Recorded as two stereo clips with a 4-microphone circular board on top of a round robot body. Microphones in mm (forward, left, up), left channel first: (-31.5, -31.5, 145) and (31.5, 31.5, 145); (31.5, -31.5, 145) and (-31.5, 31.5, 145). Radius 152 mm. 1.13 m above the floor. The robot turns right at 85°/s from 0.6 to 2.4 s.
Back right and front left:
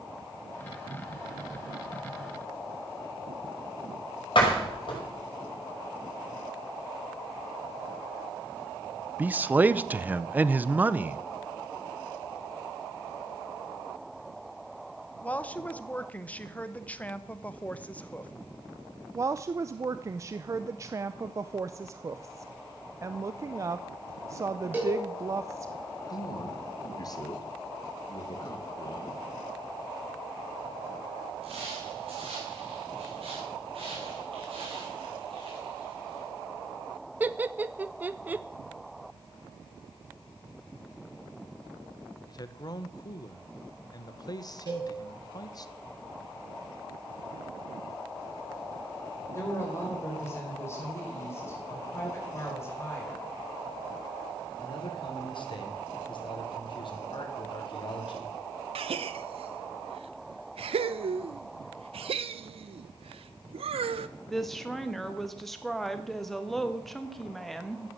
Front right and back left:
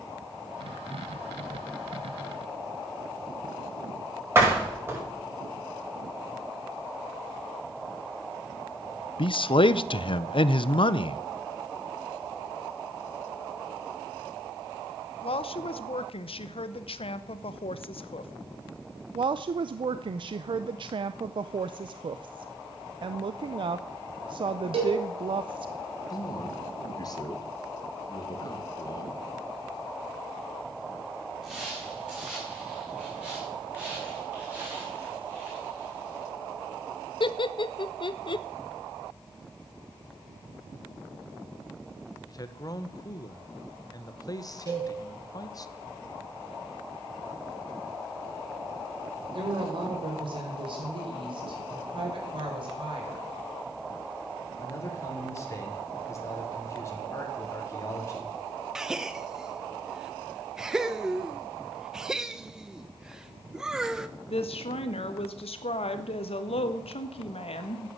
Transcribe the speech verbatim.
Be slaves to him and his money. While she was working, she heard the tramp of a horse's hoof. While she was working, she heard the tramp of a horse's hoofs, and looking up, saw the big bluffs. Come on, he said. Look up. It had grown cooler, and the place seemed to him quite still. There were a lot of representatives from the East, and the private car was higher. Another common mistake is that of confusing art with archaeology. This Shriner was described as a low, chunky man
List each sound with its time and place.
4.3 s a door slam: 160° right, 6 m
9.2 s a man speaking: 25° right, 0.7 m
15.2 s a woman speaking: 60° right, 0.9 m
19.1 s a woman speaking: 100° left, 0.5 m
24.7 s a cowbell: 115° left, 4 m
26.1 s a man speaking: 90° right, 1.9 m
31.4 s footsteps: 50° left, 8 m; by 36.3 s 70° left, 6 m
37.2 s laughter: 25° right, 0.5 m
42.3 s a man speaking: 90° right, 1.3 m
44.7 s a cowbell: 90° left, 8.5 m
49.3 s a woman speaking: 165° left, 5 m
54.6 s a man speaking: 105° right, 3.5 m
58.8 s a gasp: 50° left, 0.6 m
64.3 s a woman speaking: 45° right, 1.4 m